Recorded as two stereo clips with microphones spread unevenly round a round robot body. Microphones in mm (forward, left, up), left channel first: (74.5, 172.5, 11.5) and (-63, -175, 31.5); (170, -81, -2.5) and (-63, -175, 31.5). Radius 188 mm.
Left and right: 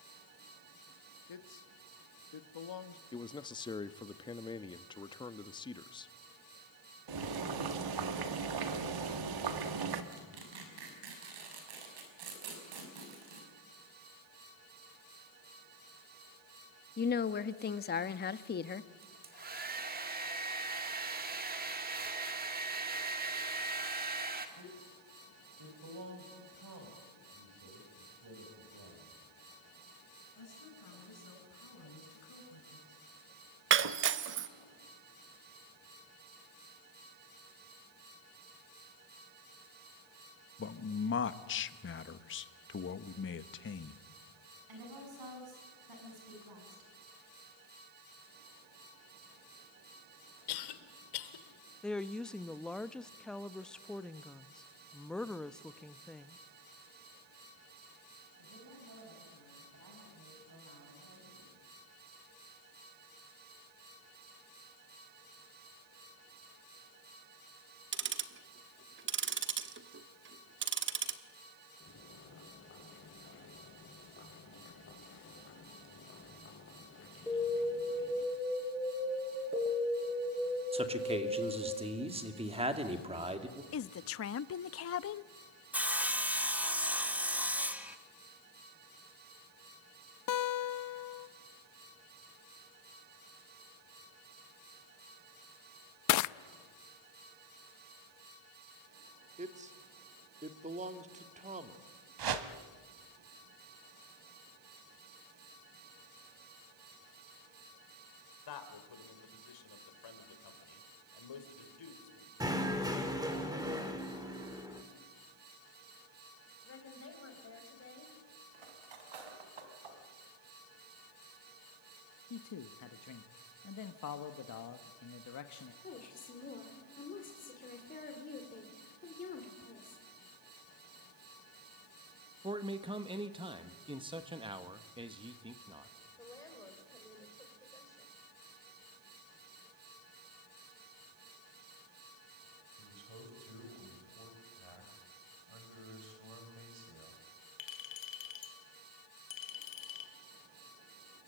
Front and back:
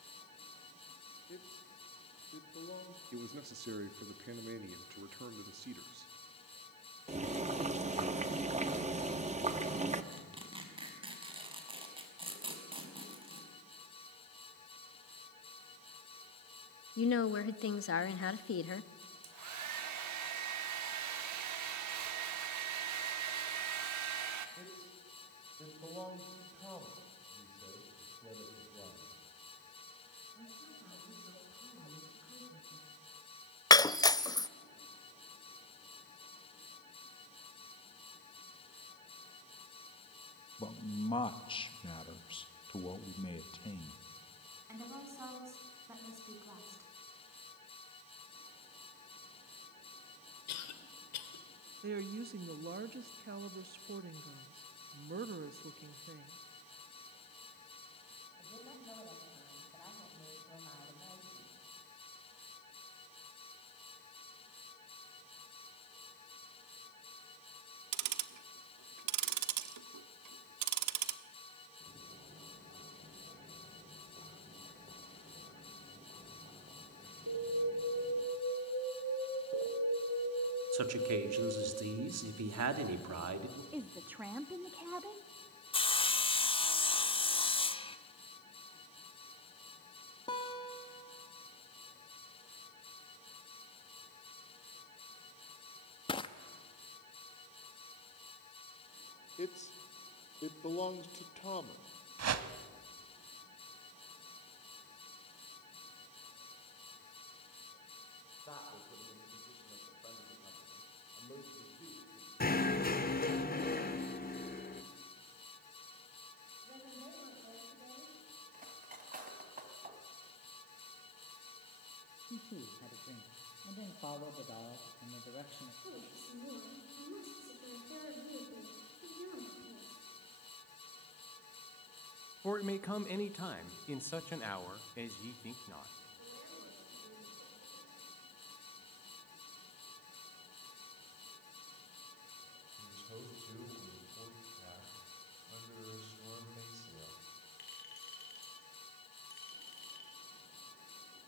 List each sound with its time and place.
1.3 s a man speaking: 70° left, 1.2 m
3.1 s a man speaking: 145° left, 0.7 m
7.1 s boiling: 95° right, 2.0 m
10.1 s tearing paper: 90° right, 6 m
17.0 s a woman speaking: 5° left, 0.8 m
19.0 s a hair dryer: straight behind, 2 m
24.6 s a man speaking: 70° right, 4.5 m
30.4 s a woman speaking: 110° left, 8.5 m
33.7 s breaking glass: 60° right, 0.8 m
40.6 s a man speaking: 60° left, 1.0 m
44.7 s a woman speaking: 80° right, 8 m
50.5 s a cough: 45° left, 2.5 m
51.8 s a woman speaking: 155° left, 0.6 m
58.4 s a woman speaking: 65° right, 5.5 m
67.9 s ticking: 175° right, 1.2 m
71.8 s boiling: 130° left, 4.5 m
77.3 s an alarm: 160° left, 7.5 m
80.7 s a man speaking: 175° left, 2 m
83.7 s a woman speaking: 115° left, 0.6 m
85.7 s sawing: 25° right, 1.2 m
90.3 s a guitar: 90° left, 1.4 m
96.1 s crushing: 80° left, 0.6 m
99.4 s a man speaking: 40° right, 1.4 m
102.2 s a whoosh: 145° right, 1.6 m
108.5 s a man speaking: 100° left, 3.5 m
112.4 s knocking: 30° right, 2 m
116.6 s a woman speaking: 125° left, 5 m
118.5 s cutlery clinking: 100° right, 3.5 m
122.3 s a man speaking: 75° left, 1.1 m
125.8 s a woman speaking: 135° left, 2.5 m
132.4 s a man speaking: 40° right, 1.2 m
136.2 s a woman speaking: 150° left, 4 m
142.8 s a man speaking: 95° right, 5 m
147.6 s a clink: 90° left, 2.5 m